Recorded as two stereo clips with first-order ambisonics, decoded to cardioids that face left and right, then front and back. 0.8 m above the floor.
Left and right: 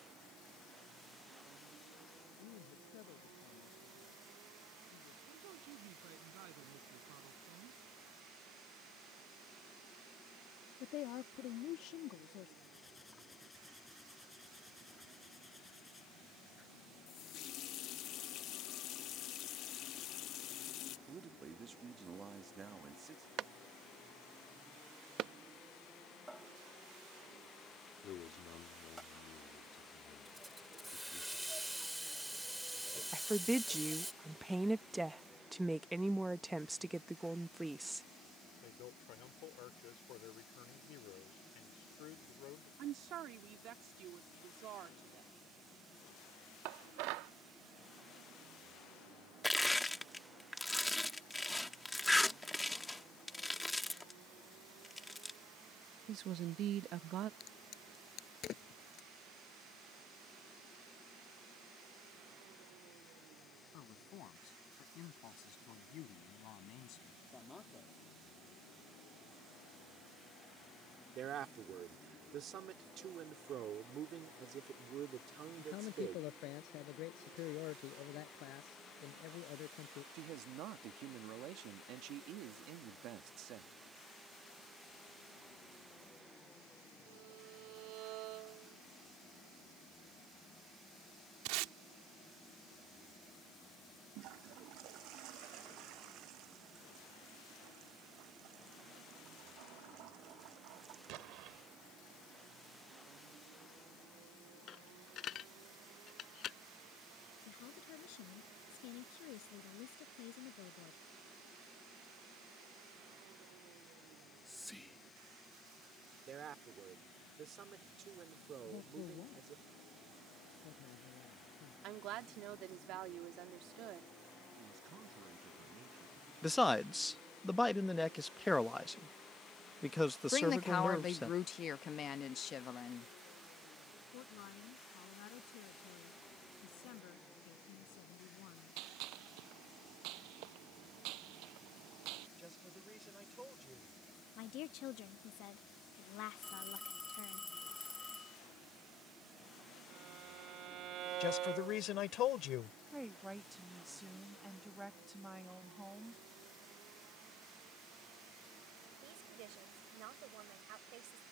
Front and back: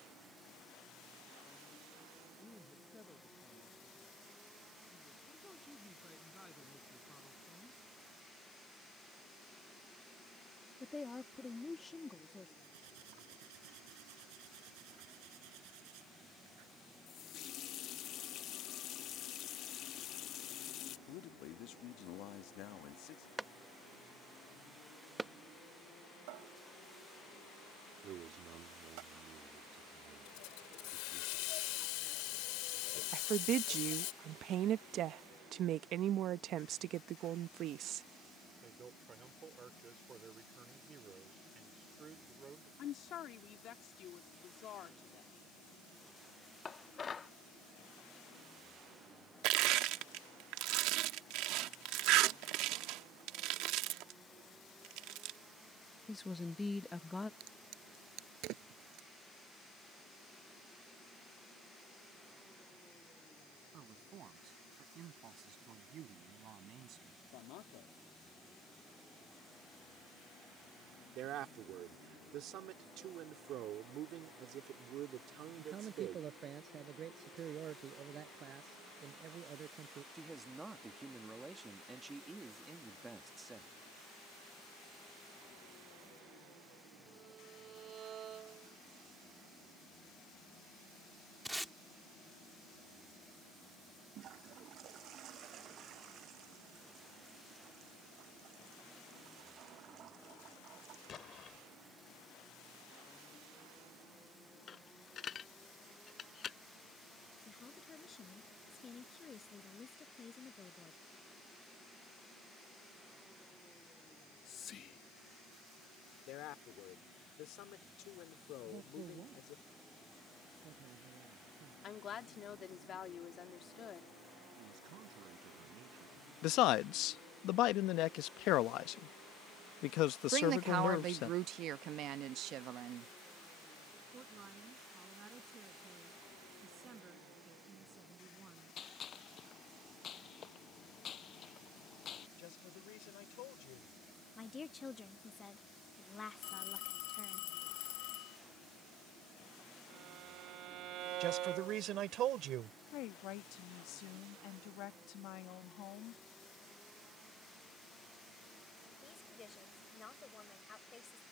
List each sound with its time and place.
2.4 s a woman speaking: 85° left; by 5.2 s 80° left
5.3 s a man speaking: 85° right
10.8 s a woman speaking: 80° left
12.6 s cutlery clinking: 175° left
17.1 s a running tap: 45° left
21.1 s a man speaking: 25° right
23.4 s a clap: 105° right
26.3 s a cupboard door: 175° right
28.0 s a man speaking: 135° left
30.2 s a hiss: 5° right
33.1 s a woman speaking: 170° right
38.6 s a man speaking: 115° left
42.8 s a woman speaking: 50° right
46.6 s dishes clattering: 70° right
49.4 s crushing: 175° left
56.1 s a woman speaking: 80° right
57.4 s a crack: 145° left
63.7 s a man speaking: 130° left
67.3 s a man speaking: 15° left
71.2 s a man speaking: 140° right
75.6 s a man speaking: 125° left
80.1 s a man speaking: 105° right
87.1 s a violin: 125° right
91.5 s tape being pulled: 95° right
94.2 s a toilet flushing: 130° right
101.1 s an explosion: 60° right
104.7 s a dropped coin: 55° left
107.4 s a woman speaking: 70° left
114.1 s whispering: 5° left
116.3 s a man speaking: 35° right
118.6 s a woman speaking: 125° left
121.8 s a woman speaking: 60° right
124.6 s a man speaking: 150° right
126.4 s a man speaking: 10° left
130.3 s a woman speaking: 145° left
134.1 s a woman speaking: 110° left
138.8 s a gunshot: 65° right
142.4 s a man speaking: 5° right
144.4 s a woman speaking: 70° left
146.4 s a phone ringing: 10° left
149.9 s a violin: 140° right
151.2 s a man speaking: 135° left
152.9 s a woman speaking: 5° right
159.0 s a woman speaking: 70° right